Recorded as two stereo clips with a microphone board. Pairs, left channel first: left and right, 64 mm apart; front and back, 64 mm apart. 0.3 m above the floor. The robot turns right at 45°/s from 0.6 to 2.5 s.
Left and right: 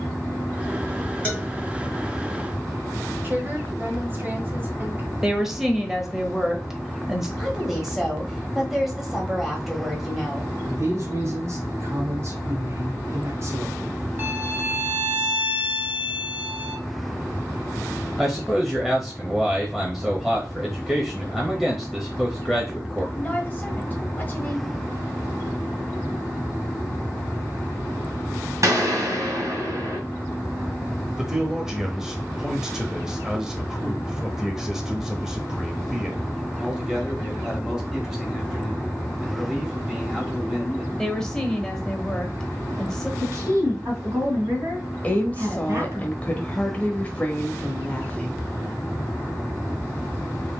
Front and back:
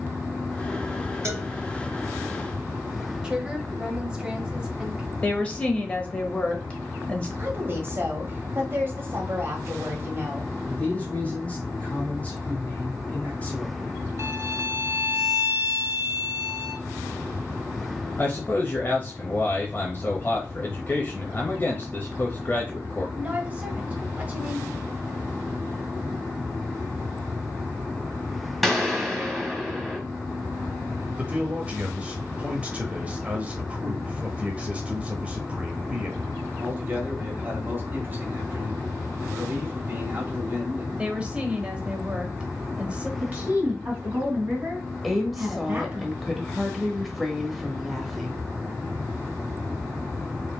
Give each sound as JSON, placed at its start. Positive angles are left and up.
{"t": 1.2, "sound": "a man speaking", "azimuth_deg": 155, "distance_m": 1.4}
{"t": 3.2, "sound": "a woman speaking", "azimuth_deg": -110, "distance_m": 1.1}
{"t": 5.2, "sound": "a woman speaking", "azimuth_deg": -15, "distance_m": 0.9}
{"t": 7.4, "sound": "a woman speaking", "azimuth_deg": -170, "distance_m": 1.4}
{"t": 10.7, "sound": "a man speaking", "azimuth_deg": -60, "distance_m": 1.8}
{"t": 14.2, "sound": "a violin", "azimuth_deg": -145, "distance_m": 0.9}
{"t": 18.2, "sound": "a man speaking", "azimuth_deg": -5, "distance_m": 1.0}
{"t": 23.1, "sound": "a woman speaking", "azimuth_deg": 130, "distance_m": 1.3}
{"t": 28.6, "sound": "a gunshot", "azimuth_deg": -90, "distance_m": 1.6}
{"t": 31.2, "sound": "a man speaking", "azimuth_deg": -155, "distance_m": 0.9}
{"t": 36.6, "sound": "a man speaking", "azimuth_deg": -160, "distance_m": 1.5}
{"t": 41.0, "sound": "a woman speaking", "azimuth_deg": 155, "distance_m": 0.9}
{"t": 43.2, "sound": "a woman speaking", "azimuth_deg": -120, "distance_m": 2.0}
{"t": 45.0, "sound": "a woman speaking", "azimuth_deg": 90, "distance_m": 0.9}